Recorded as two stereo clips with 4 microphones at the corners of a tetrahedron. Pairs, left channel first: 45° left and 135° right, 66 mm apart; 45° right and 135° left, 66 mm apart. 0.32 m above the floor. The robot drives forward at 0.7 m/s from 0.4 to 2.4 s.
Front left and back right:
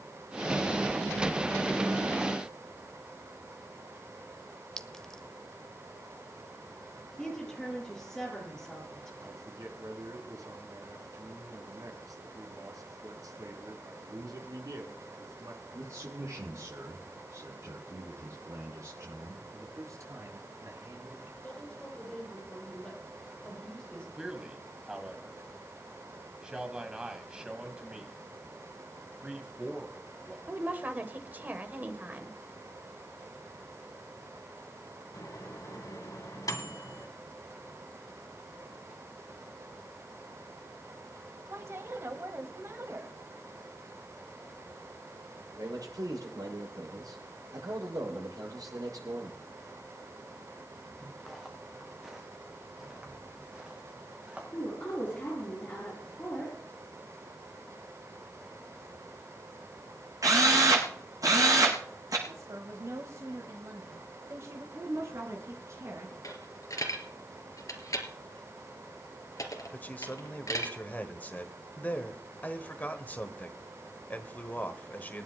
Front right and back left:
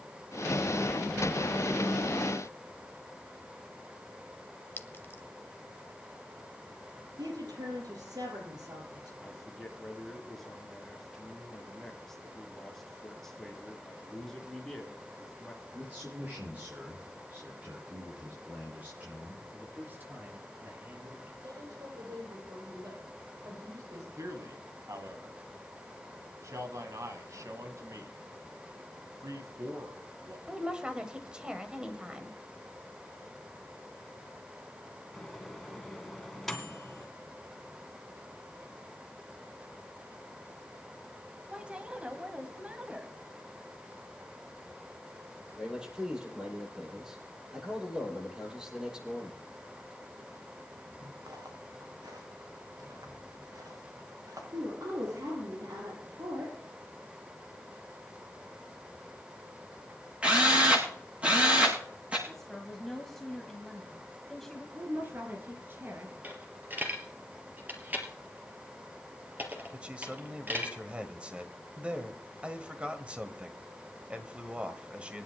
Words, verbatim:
He determined to sever himself. I forget whether it was on that afternoon or the next that we lost Fort Slater. I lose if we did. With submission, sir, said Turkey with his blandest tone. For the first time, the hand was clearly, however, shall thine eye show unto me. Three, four. I would much rather take a chair at any time. Why, Diana, what is the matter? Very much pleased with my new acquaintance. I called alone on the Countess the next morning. You always have been out at the fort. Hesper was no sooner in London than she would much rather take care. But she suddenly raised her head and said, "There, I have forgotten something," and flew off as she had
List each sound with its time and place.
4.8 s a clink: 30° right, 0.8 m
7.2 s a woman speaking: 125° left, 7.5 m
9.2 s a man speaking: 130° right, 4.5 m
15.7 s a man speaking: 160° right, 4.5 m
19.5 s a man speaking: 165° right, 6.5 m
21.4 s a woman speaking: 120° left, 9.5 m
24.2 s a man speaking: 150° left, 2 m
30.5 s a woman speaking: 165° right, 1.6 m
35.1 s a microwave: 40° left, 2.5 m
41.5 s a woman speaking: 160° right, 2 m
45.6 s a man speaking: 150° right, 8.5 m
51.0 s footsteps: 130° left, 5 m; by 54.4 s 155° left, 6.5 m
54.5 s a woman speaking: 110° left, 6.5 m
60.2 s a drill: 155° right, 8.5 m
62.3 s a woman speaking: 130° right, 1.4 m
64.7 s a woman speaking: 170° right, 4.5 m
66.2 s a dropped coin: 70° left, 3 m
69.7 s a man speaking: 80° left, 1.4 m